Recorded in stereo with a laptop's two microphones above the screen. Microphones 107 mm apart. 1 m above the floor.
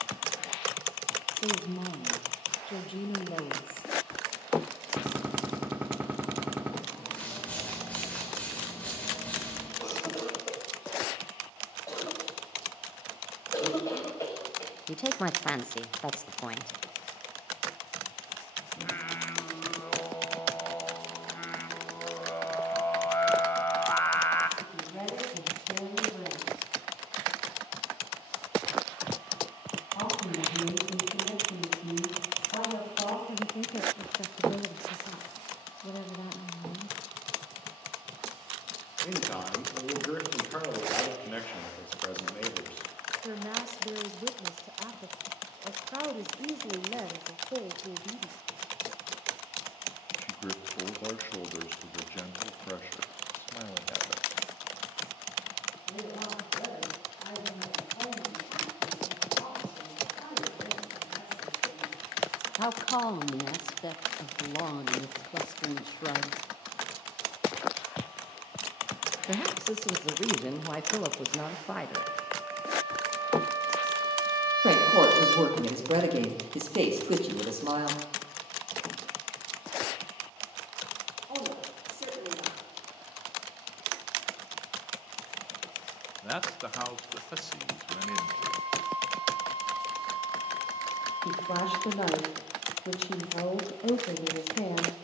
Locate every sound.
1.3 s a woman speaking: 55° left (ahead or behind), 1.3 m
5.0 s a gunshot: 20° right (ahead or behind), 1.2 m
6.9 s a whoosh: 15° left (ahead or behind), 3.5 m
9.8 s a cough: 30° left (ahead or behind), 6 m
14.9 s a woman speaking: 10° left (ahead or behind), 0.6 m
18.8 s singing: 25° left (ahead or behind), 0.9 m
24.6 s a woman speaking: 20° left (ahead or behind), 7 m
29.9 s a woman speaking: 75° left (ahead or behind), 6.5 m
33.3 s a woman speaking: 45° left (ahead or behind), 1.0 m
39.0 s a man speaking: 15° left (ahead or behind), 1.9 m
43.2 s a woman speaking: 30° right (ahead or behind), 0.5 m
50.2 s a man speaking: 20° left (ahead or behind), 1.3 m
55.9 s a woman speaking: 60° left (ahead or behind), 8 m
62.6 s a woman speaking: 40° left (ahead or behind), 0.7 m
69.3 s a woman speaking: 5° left (ahead or behind), 0.9 m
71.9 s a trumpet: 45° right (ahead or behind), 4 m
74.6 s a woman speaking: 65° right (ahead or behind), 2 m
81.3 s a woman speaking: 75° right (ahead or behind), 3.5 m
86.2 s a man speaking: centre (ahead or behind), 0.7 m
87.9 s a flute: 65° right (ahead or behind), 6.5 m
91.2 s a woman speaking: 75° left (ahead or behind), 1.6 m